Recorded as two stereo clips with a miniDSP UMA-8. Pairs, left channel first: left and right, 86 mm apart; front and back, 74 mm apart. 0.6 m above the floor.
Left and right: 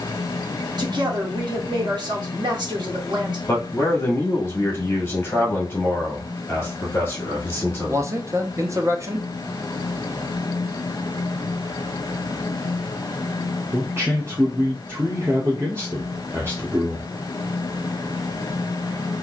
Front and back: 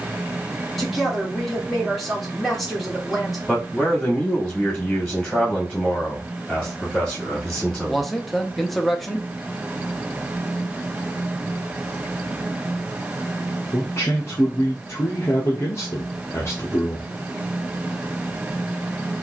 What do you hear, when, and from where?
0.8 s a woman speaking: 90° right, 1.8 m
3.5 s a man speaking: 70° left, 1.3 m
7.9 s a man speaking: 85° right, 0.6 m
13.7 s a man speaking: 40° right, 0.9 m